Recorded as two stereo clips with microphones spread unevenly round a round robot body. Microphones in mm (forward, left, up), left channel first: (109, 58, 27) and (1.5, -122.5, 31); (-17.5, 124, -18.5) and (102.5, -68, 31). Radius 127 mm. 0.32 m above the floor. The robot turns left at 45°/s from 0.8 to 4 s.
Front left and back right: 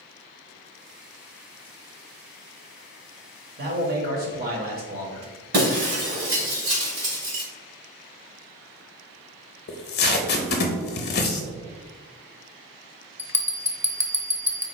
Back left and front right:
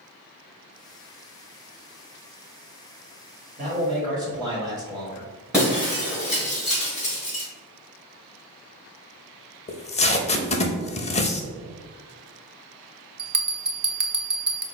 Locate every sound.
3.6 s a man speaking: 120° right, 1.2 m; by 5.3 s 140° right, 1.2 m
5.5 s breaking glass: 150° right, 1.6 m
9.7 s tape being pulled: 80° left, 0.7 m
13.2 s a bell: 15° right, 0.8 m